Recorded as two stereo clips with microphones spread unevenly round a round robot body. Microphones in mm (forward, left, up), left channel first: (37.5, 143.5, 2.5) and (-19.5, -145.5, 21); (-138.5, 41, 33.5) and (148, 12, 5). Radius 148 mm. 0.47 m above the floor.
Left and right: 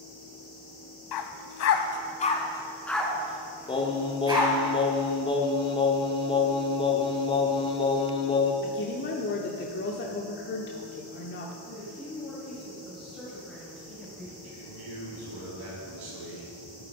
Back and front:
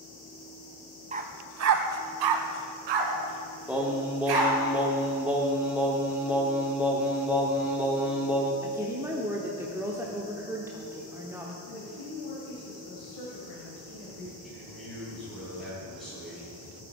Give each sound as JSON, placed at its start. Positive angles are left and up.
{"t": 1.1, "sound": "a dog barking", "azimuth_deg": 65, "distance_m": 0.8}
{"t": 3.7, "sound": "singing", "azimuth_deg": 55, "distance_m": 0.9}
{"t": 8.6, "sound": "a woman speaking", "azimuth_deg": 65, "distance_m": 0.8}
{"t": 11.7, "sound": "a woman speaking", "azimuth_deg": 170, "distance_m": 2.0}
{"t": 14.4, "sound": "a man speaking", "azimuth_deg": -95, "distance_m": 4.0}